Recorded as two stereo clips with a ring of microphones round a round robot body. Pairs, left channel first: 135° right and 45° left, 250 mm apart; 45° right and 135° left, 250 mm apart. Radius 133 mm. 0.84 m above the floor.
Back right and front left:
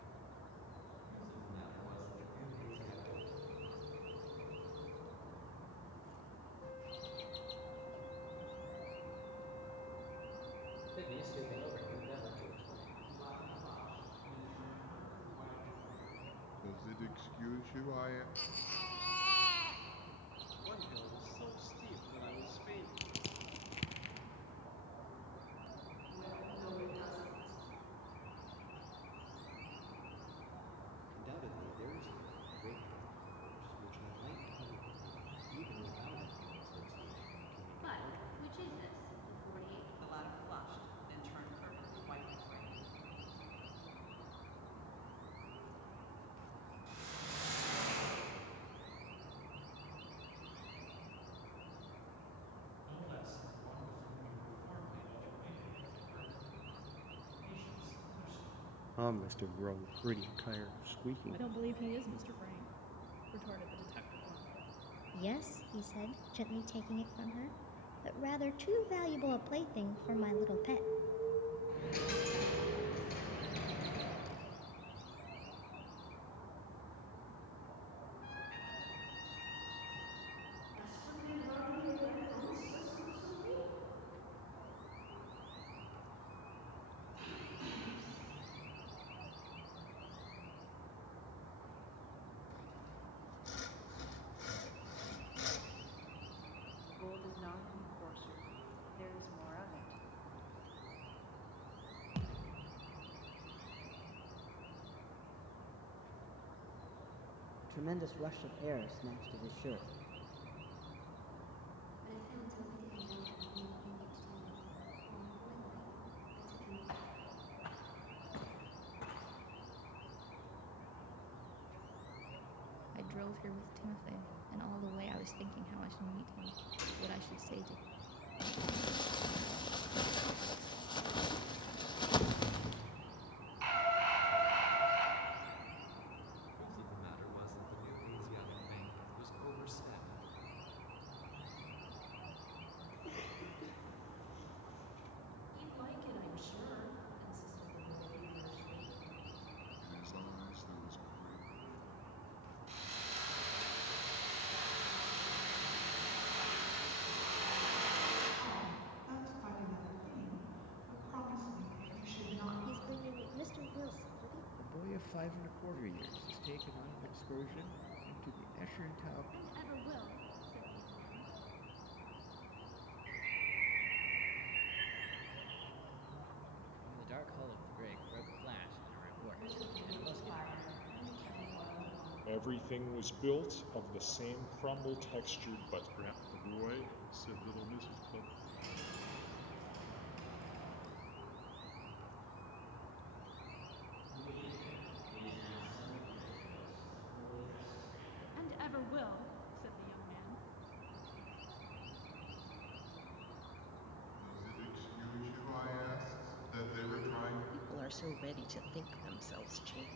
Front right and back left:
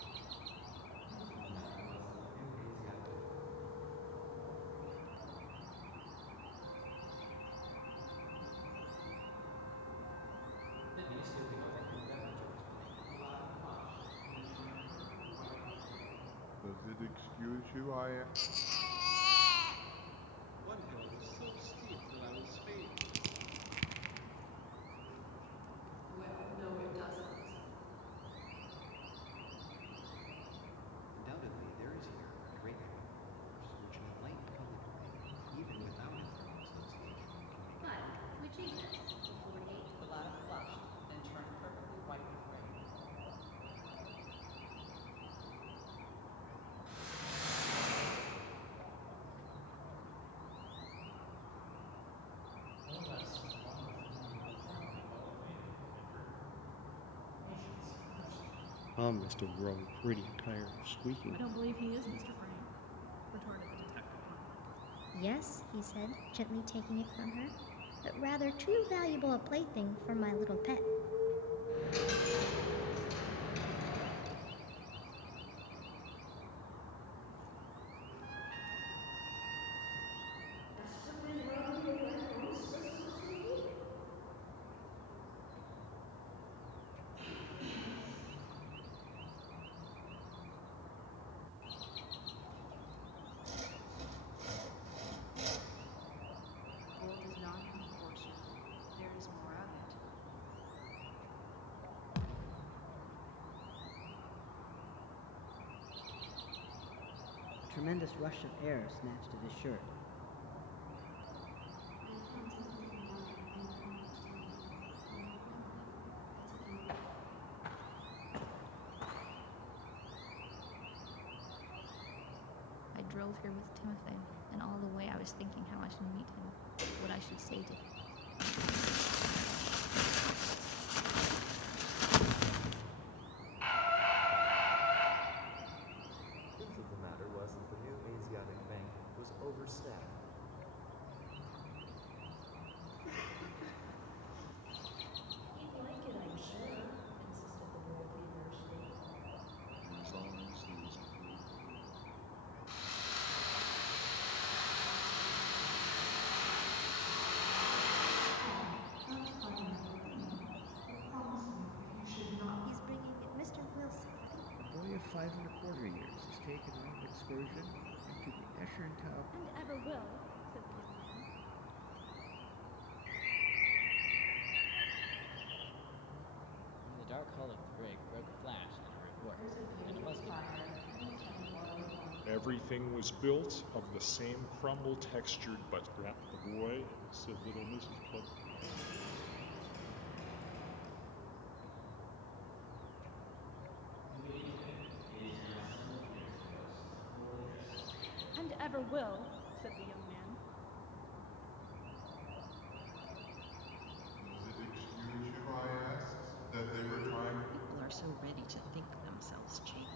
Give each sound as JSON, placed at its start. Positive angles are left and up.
{"t": 1.1, "sound": "a man speaking", "azimuth_deg": 50, "distance_m": 8.0}
{"t": 3.0, "sound": "a phone ringing", "azimuth_deg": 80, "distance_m": 3.0}
{"t": 6.6, "sound": "a flute", "azimuth_deg": 160, "distance_m": 1.9}
{"t": 11.0, "sound": "a man speaking", "azimuth_deg": 140, "distance_m": 3.0}
{"t": 13.1, "sound": "a woman speaking", "azimuth_deg": -30, "distance_m": 7.5}
{"t": 16.6, "sound": "a man speaking", "azimuth_deg": -145, "distance_m": 0.8}
{"t": 18.4, "sound": "a baby crying", "azimuth_deg": -50, "distance_m": 1.1}
{"t": 20.6, "sound": "a man speaking", "azimuth_deg": 180, "distance_m": 2.5}
{"t": 23.0, "sound": "crushing", "azimuth_deg": 155, "distance_m": 0.7}
{"t": 26.1, "sound": "a woman speaking", "azimuth_deg": 45, "distance_m": 9.5}
{"t": 31.1, "sound": "a man speaking", "azimuth_deg": -20, "distance_m": 2.0}
{"t": 37.8, "sound": "a woman speaking", "azimuth_deg": -175, "distance_m": 2.5}
{"t": 40.0, "sound": "a woman speaking", "azimuth_deg": 30, "distance_m": 4.5}
{"t": 46.9, "sound": "a whoosh", "azimuth_deg": 50, "distance_m": 9.5}
{"t": 52.9, "sound": "a man speaking", "azimuth_deg": 55, "distance_m": 5.5}
{"t": 59.0, "sound": "a man speaking", "azimuth_deg": -25, "distance_m": 0.7}
{"t": 61.3, "sound": "a woman speaking", "azimuth_deg": 105, "distance_m": 0.9}
{"t": 65.1, "sound": "a woman speaking", "azimuth_deg": -85, "distance_m": 0.8}
{"t": 70.0, "sound": "an alarm", "azimuth_deg": -5, "distance_m": 5.5}
{"t": 71.7, "sound": "a dropped coin", "azimuth_deg": -80, "distance_m": 5.0}
{"t": 78.2, "sound": "a trumpet", "azimuth_deg": 170, "distance_m": 2.5}
{"t": 80.8, "sound": "a woman speaking", "azimuth_deg": 10, "distance_m": 4.0}
{"t": 87.2, "sound": "throat clearing", "azimuth_deg": 70, "distance_m": 5.5}
{"t": 92.5, "sound": "sawing", "azimuth_deg": -165, "distance_m": 0.8}
{"t": 97.0, "sound": "a woman speaking", "azimuth_deg": -50, "distance_m": 2.0}
{"t": 102.2, "sound": "a thud", "azimuth_deg": -20, "distance_m": 1.8}
{"t": 107.6, "sound": "a man speaking", "azimuth_deg": -25, "distance_m": 0.9}
{"t": 112.0, "sound": "a woman speaking", "azimuth_deg": 100, "distance_m": 4.5}
{"t": 116.9, "sound": "footsteps", "azimuth_deg": -100, "distance_m": 3.5}
{"t": 122.9, "sound": "a woman speaking", "azimuth_deg": -10, "distance_m": 0.8}
{"t": 126.8, "sound": "a gunshot", "azimuth_deg": -110, "distance_m": 2.5}
{"t": 128.4, "sound": "crumpling", "azimuth_deg": -65, "distance_m": 1.1}
{"t": 133.6, "sound": "a scream", "azimuth_deg": 40, "distance_m": 9.0}
{"t": 136.6, "sound": "a man speaking", "azimuth_deg": -145, "distance_m": 2.5}
{"t": 142.9, "sound": "a cough", "azimuth_deg": -70, "distance_m": 2.0}
{"t": 145.5, "sound": "a woman speaking", "azimuth_deg": 75, "distance_m": 4.0}
{"t": 149.8, "sound": "a man speaking", "azimuth_deg": -160, "distance_m": 1.6}
{"t": 152.7, "sound": "sawing", "azimuth_deg": -20, "distance_m": 5.5}
{"t": 158.4, "sound": "a woman speaking", "azimuth_deg": 60, "distance_m": 9.5}
{"t": 162.7, "sound": "a woman speaking", "azimuth_deg": 120, "distance_m": 1.8}
{"t": 164.6, "sound": "a man speaking", "azimuth_deg": 175, "distance_m": 1.0}
{"t": 169.3, "sound": "a woman speaking", "azimuth_deg": 50, "distance_m": 1.4}
{"t": 173.1, "sound": "a bird", "azimuth_deg": -10, "distance_m": 0.9}
{"t": 176.9, "sound": "a man speaking", "azimuth_deg": 15, "distance_m": 1.1}
{"t": 179.4, "sound": "a woman speaking", "azimuth_deg": 30, "distance_m": 7.0}
{"t": 182.3, "sound": "a man speaking", "azimuth_deg": -75, "distance_m": 0.9}
{"t": 186.0, "sound": "a man speaking", "azimuth_deg": -105, "distance_m": 1.0}
{"t": 188.4, "sound": "a dropped coin", "azimuth_deg": 35, "distance_m": 6.0}
{"t": 194.1, "sound": "a man speaking", "azimuth_deg": 0, "distance_m": 9.0}
{"t": 198.4, "sound": "a woman speaking", "azimuth_deg": -130, "distance_m": 1.7}
{"t": 204.2, "sound": "a man speaking", "azimuth_deg": -105, "distance_m": 6.0}
{"t": 207.5, "sound": "a woman speaking", "azimuth_deg": 135, "distance_m": 1.2}